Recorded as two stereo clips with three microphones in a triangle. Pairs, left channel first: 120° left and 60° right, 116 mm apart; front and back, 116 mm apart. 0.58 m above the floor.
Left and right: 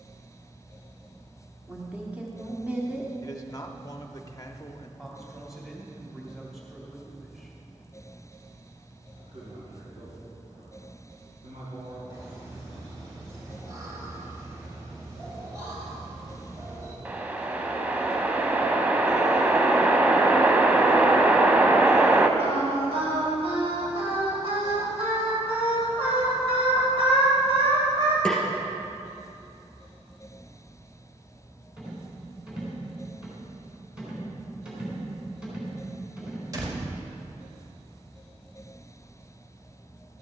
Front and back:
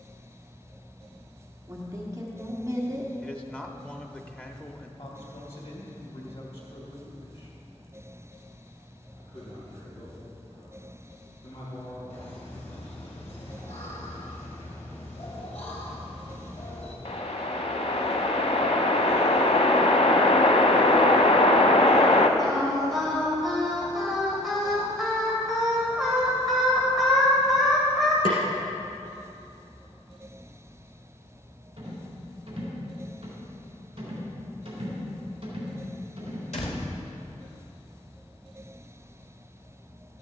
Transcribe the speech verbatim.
One thing can be amended. It is not one of the casual and possible incident who brings up scribbling English. Could not very well. When my borrow.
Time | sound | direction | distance
1.7 | a woman speaking | 130° right | 1.4 m
3.2 | a man speaking | 75° left | 0.7 m
5.0 | a man speaking | 25° left | 2.5 m
9.2 | a man speaking | 40° right | 4 m
12.1 | laughter | straight ahead | 3 m
17.1 | a whoosh | 15° left | 0.9 m
22.4 | singing | 90° right | 3 m
28.2 | a snare drum | 35° left | 3.5 m
31.8 | a rattle | 145° right | 3.5 m
36.5 | a door slam | 5° right | 1.8 m